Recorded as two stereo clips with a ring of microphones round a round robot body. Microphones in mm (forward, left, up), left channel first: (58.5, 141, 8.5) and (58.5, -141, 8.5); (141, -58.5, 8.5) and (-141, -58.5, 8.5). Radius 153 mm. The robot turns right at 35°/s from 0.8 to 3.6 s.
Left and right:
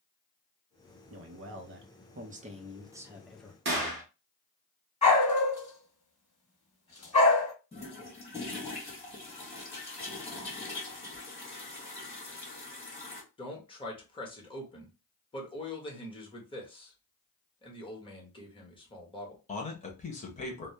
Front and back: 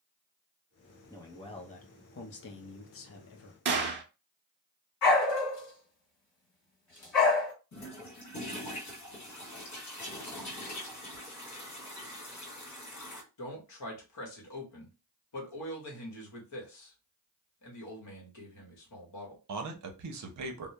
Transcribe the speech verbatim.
knowing well that homestaying youths have ever... Don't try to press it open, but oil the hinges with this. And the old man gave him a small bottle. On it, a piece of paper.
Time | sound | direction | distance
1.1 | a man speaking | 80° right | 0.6 m
3.6 | a gunshot | 135° right | 0.5 m
5.0 | a dog barking | 25° left | 1.4 m
7.7 | a toilet flushing | 20° left | 1.5 m
13.4 | a man speaking | 20° left | 1.1 m
19.5 | a man speaking | 155° left | 0.6 m